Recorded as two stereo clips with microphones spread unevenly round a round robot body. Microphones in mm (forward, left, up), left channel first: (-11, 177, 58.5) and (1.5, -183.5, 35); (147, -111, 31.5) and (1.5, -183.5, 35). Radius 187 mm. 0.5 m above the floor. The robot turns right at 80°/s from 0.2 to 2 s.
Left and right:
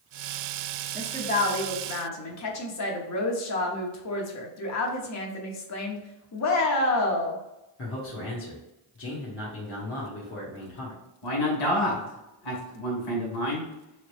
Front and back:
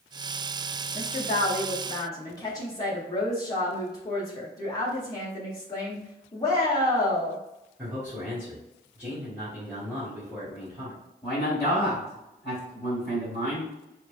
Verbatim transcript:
Mister Bally looked round him, and catching sight of Rose Shaw, moved towards her, threw out his hands, and exclaimed, "Well!" Her hopes were answered. Jane had not been gone long before it rained hard. "Why not dogs?" asked one friend of mine.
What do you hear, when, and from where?
0.9 s a woman speaking: straight ahead, 0.9 m; by 7.4 s 80° left, 0.9 m
7.8 s a man speaking: 130° left, 1.1 m
11.2 s a man speaking: 110° left, 2 m